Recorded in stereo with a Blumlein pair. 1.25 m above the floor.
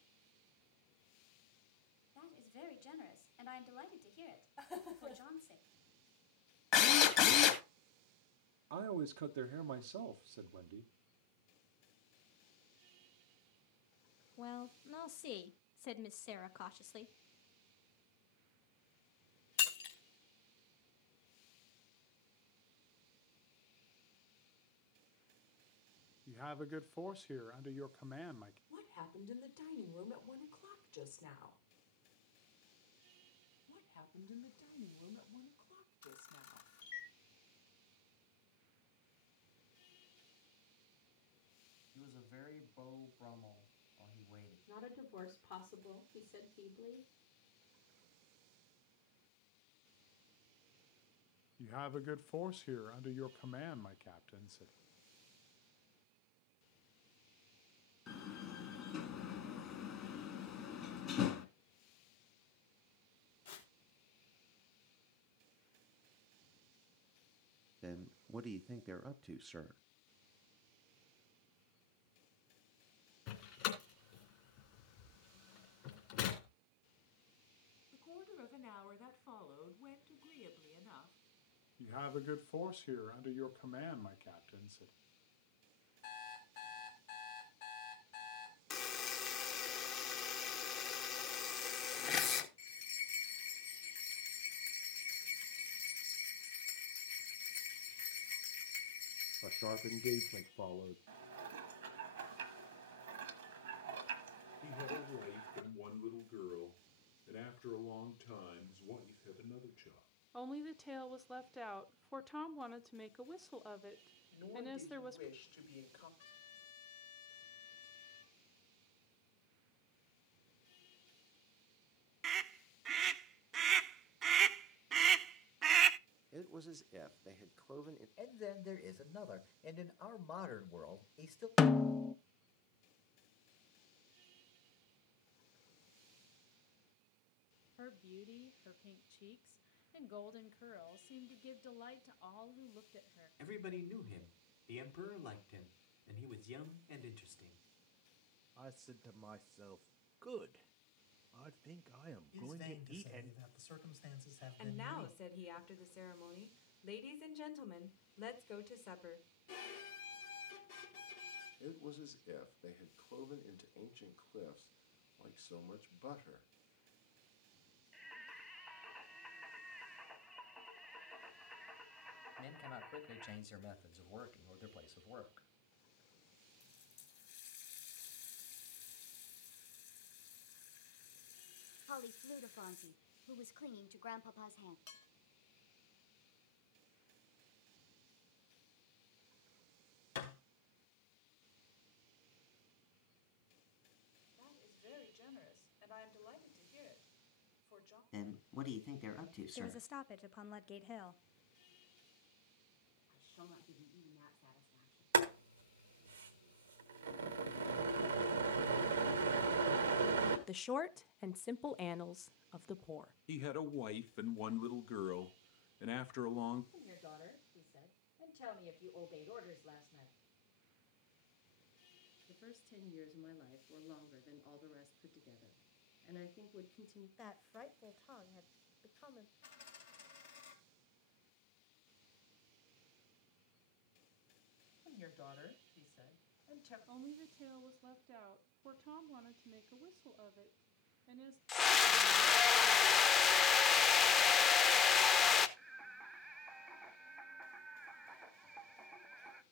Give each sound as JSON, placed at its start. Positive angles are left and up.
{"t": 2.1, "sound": "a woman speaking", "azimuth_deg": 50, "distance_m": 3.5}
{"t": 4.6, "sound": "laughter", "azimuth_deg": 10, "distance_m": 1.3}
{"t": 6.7, "sound": "a drill", "azimuth_deg": 40, "distance_m": 2.0}
{"t": 8.7, "sound": "a man speaking", "azimuth_deg": -55, "distance_m": 0.8}
{"t": 14.4, "sound": "a woman speaking", "azimuth_deg": 45, "distance_m": 0.9}
{"t": 19.6, "sound": "breaking glass", "azimuth_deg": 55, "distance_m": 2.5}
{"t": 26.3, "sound": "a man speaking", "azimuth_deg": 0, "distance_m": 0.9}
{"t": 28.7, "sound": "a woman speaking", "azimuth_deg": 60, "distance_m": 3.0}
{"t": 33.7, "sound": "a woman speaking", "azimuth_deg": 70, "distance_m": 1.3}
{"t": 36.0, "sound": "a camera shutter", "azimuth_deg": 55, "distance_m": 1.7}
{"t": 41.9, "sound": "a man speaking", "azimuth_deg": 45, "distance_m": 2.5}
{"t": 44.7, "sound": "a woman speaking", "azimuth_deg": 55, "distance_m": 2.5}
{"t": 51.6, "sound": "a man speaking", "azimuth_deg": 40, "distance_m": 0.7}
{"t": 58.1, "sound": "a door slam", "azimuth_deg": 30, "distance_m": 1.9}
{"t": 63.5, "sound": "tearing paper", "azimuth_deg": 65, "distance_m": 3.0}
{"t": 67.8, "sound": "a man speaking", "azimuth_deg": -15, "distance_m": 0.7}
{"t": 73.3, "sound": "a door slam", "azimuth_deg": 40, "distance_m": 3.0}
{"t": 77.9, "sound": "a woman speaking", "azimuth_deg": 40, "distance_m": 2.5}
{"t": 81.8, "sound": "a man speaking", "azimuth_deg": 60, "distance_m": 1.2}
{"t": 86.0, "sound": "an alarm clock", "azimuth_deg": 60, "distance_m": 3.0}
{"t": 88.7, "sound": "a buzzer", "azimuth_deg": 30, "distance_m": 1.3}
{"t": 92.6, "sound": "a bell", "azimuth_deg": 60, "distance_m": 2.5}
{"t": 99.4, "sound": "a man speaking", "azimuth_deg": 60, "distance_m": 0.7}
{"t": 101.1, "sound": "dishes clattering", "azimuth_deg": -60, "distance_m": 1.2}
{"t": 104.6, "sound": "a man speaking", "azimuth_deg": 45, "distance_m": 3.5}
{"t": 110.3, "sound": "a woman speaking", "azimuth_deg": 0, "distance_m": 0.9}
{"t": 114.3, "sound": "a woman speaking", "azimuth_deg": 60, "distance_m": 3.5}
{"t": 116.2, "sound": "a trumpet", "azimuth_deg": 60, "distance_m": 3.0}
{"t": 122.2, "sound": "a scream", "azimuth_deg": -25, "distance_m": 0.5}
{"t": 126.3, "sound": "a man speaking", "azimuth_deg": -10, "distance_m": 0.8}
{"t": 128.2, "sound": "a man speaking", "azimuth_deg": 35, "distance_m": 1.6}
{"t": 131.6, "sound": "a snare drum", "azimuth_deg": 20, "distance_m": 0.5}
{"t": 137.8, "sound": "a woman speaking", "azimuth_deg": 55, "distance_m": 1.0}
{"t": 143.4, "sound": "a man speaking", "azimuth_deg": 55, "distance_m": 2.5}
{"t": 148.6, "sound": "a man speaking", "azimuth_deg": -20, "distance_m": 0.5}
{"t": 152.3, "sound": "a man speaking", "azimuth_deg": 50, "distance_m": 3.0}
{"t": 154.6, "sound": "a woman speaking", "azimuth_deg": 45, "distance_m": 2.0}
{"t": 159.5, "sound": "a violin", "azimuth_deg": 60, "distance_m": 2.5}
{"t": 161.6, "sound": "a man speaking", "azimuth_deg": 60, "distance_m": 1.5}
{"t": 167.9, "sound": "singing", "azimuth_deg": 5, "distance_m": 1.2}
{"t": 172.4, "sound": "a man speaking", "azimuth_deg": 40, "distance_m": 2.0}
{"t": 176.6, "sound": "a running tap", "azimuth_deg": 50, "distance_m": 4.0}
{"t": 181.9, "sound": "a woman speaking", "azimuth_deg": 65, "distance_m": 0.6}
{"t": 184.9, "sound": "dishes clattering", "azimuth_deg": 50, "distance_m": 1.5}
{"t": 190.2, "sound": "a thud", "azimuth_deg": 65, "distance_m": 3.5}
{"t": 194.4, "sound": "a woman speaking", "azimuth_deg": 55, "distance_m": 3.0}
{"t": 198.1, "sound": "a man speaking", "azimuth_deg": 35, "distance_m": 2.0}
{"t": 199.6, "sound": "a woman speaking", "azimuth_deg": 35, "distance_m": 0.8}
{"t": 203.1, "sound": "a woman speaking", "azimuth_deg": 65, "distance_m": 3.0}
{"t": 205.1, "sound": "boiling", "azimuth_deg": -70, "distance_m": 1.1}
{"t": 210.5, "sound": "a woman speaking", "azimuth_deg": 25, "distance_m": 0.6}
{"t": 213.3, "sound": "a man speaking", "azimuth_deg": 45, "distance_m": 0.9}
{"t": 216.7, "sound": "a woman speaking", "azimuth_deg": 60, "distance_m": 3.0}
{"t": 222.3, "sound": "a woman speaking", "azimuth_deg": 40, "distance_m": 2.5}
{"t": 227.2, "sound": "a woman speaking", "azimuth_deg": 20, "distance_m": 1.4}
{"t": 229.4, "sound": "a dropped coin", "azimuth_deg": 70, "distance_m": 3.0}
{"t": 234.8, "sound": "a woman speaking", "azimuth_deg": 45, "distance_m": 2.5}
{"t": 236.9, "sound": "a woman speaking", "azimuth_deg": -45, "distance_m": 0.7}
{"t": 241.5, "sound": "a scream", "azimuth_deg": 20, "distance_m": 1.2}
{"t": 245.6, "sound": "singing", "azimuth_deg": -5, "distance_m": 1.1}